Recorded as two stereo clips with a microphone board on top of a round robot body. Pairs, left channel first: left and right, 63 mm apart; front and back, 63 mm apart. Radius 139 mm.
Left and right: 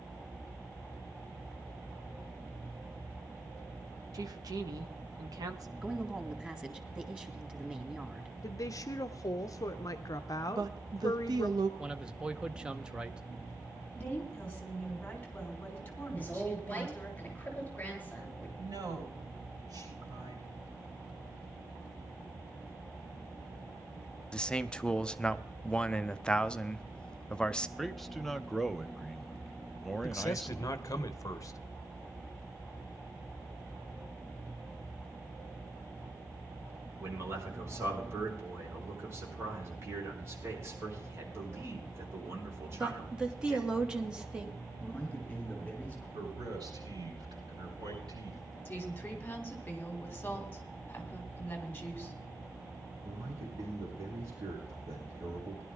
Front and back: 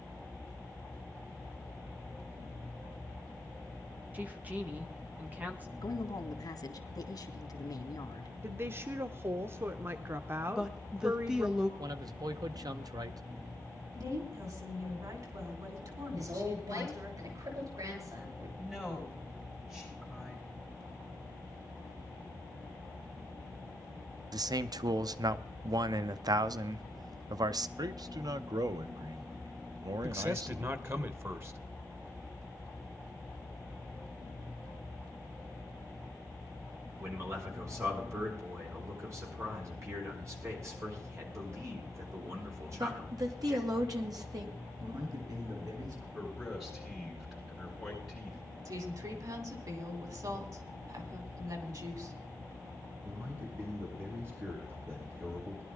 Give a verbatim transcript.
Chief Genie and Council. Going along the passage, they issued into the main yard. Did they shoot a hole so it might drop out? But the Theolo... One of his boyhood chums, right? Dame Ilse knew right well what a torment his old wife and a crippled grandson would know, she cried. The same tools, not one in a thousand of our... Grapes do not grow in Greenland, nor in Success did not come at first. When Malefico saw the bird boy, a look of surprise appeared on his face, for he had believed that the wonderful charm... But the theologians think... One could be the baby's... Her breast heaved, and her white teeth... Season three pounds of veal with salt, pepper, and lemon juice. Why could be the baby's girth that terrible...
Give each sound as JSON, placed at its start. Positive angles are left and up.
{"t": 4.1, "sound": "a woman speaking", "azimuth_deg": -115, "distance_m": 1.6}
{"t": 5.8, "sound": "a man speaking", "azimuth_deg": -15, "distance_m": 2.5}
{"t": 8.4, "sound": "a woman speaking", "azimuth_deg": 125, "distance_m": 0.5}
{"t": 10.5, "sound": "a woman speaking", "azimuth_deg": -100, "distance_m": 1.0}
{"t": 11.8, "sound": "a man speaking", "azimuth_deg": -165, "distance_m": 1.0}
{"t": 13.9, "sound": "a woman speaking", "azimuth_deg": 160, "distance_m": 4.0}
{"t": 16.1, "sound": "a woman speaking", "azimuth_deg": 155, "distance_m": 8.0}
{"t": 18.6, "sound": "a woman speaking", "azimuth_deg": -100, "distance_m": 8.5}
{"t": 24.3, "sound": "a man speaking", "azimuth_deg": 165, "distance_m": 0.5}
{"t": 27.8, "sound": "a man speaking", "azimuth_deg": 175, "distance_m": 0.8}
{"t": 30.0, "sound": "a man speaking", "azimuth_deg": 130, "distance_m": 0.8}
{"t": 37.0, "sound": "a man speaking", "azimuth_deg": -135, "distance_m": 4.5}
{"t": 42.7, "sound": "a woman speaking", "azimuth_deg": -165, "distance_m": 2.0}
{"t": 44.8, "sound": "a man speaking", "azimuth_deg": 155, "distance_m": 3.0}
{"t": 46.1, "sound": "a man speaking", "azimuth_deg": -95, "distance_m": 10.0}
{"t": 48.6, "sound": "a woman speaking", "azimuth_deg": 155, "distance_m": 3.0}
{"t": 53.0, "sound": "a man speaking", "azimuth_deg": -130, "distance_m": 3.5}